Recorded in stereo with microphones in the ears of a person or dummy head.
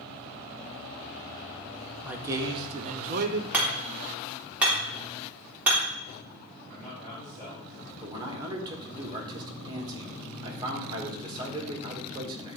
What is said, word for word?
I gazed and enjoyed it. But when I undertook to do artistic dancing, I found I was decidedly out of place there.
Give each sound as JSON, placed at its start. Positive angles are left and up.
{"t": 2.0, "sound": "a man speaking", "side_deg": -5, "distance_m": 0.8}
{"t": 3.5, "sound": "hammering", "side_deg": -10, "distance_m": 3.5}
{"t": 6.7, "sound": "a man speaking", "side_deg": 0, "distance_m": 4.5}
{"t": 8.0, "sound": "a man speaking", "side_deg": -25, "distance_m": 2.0}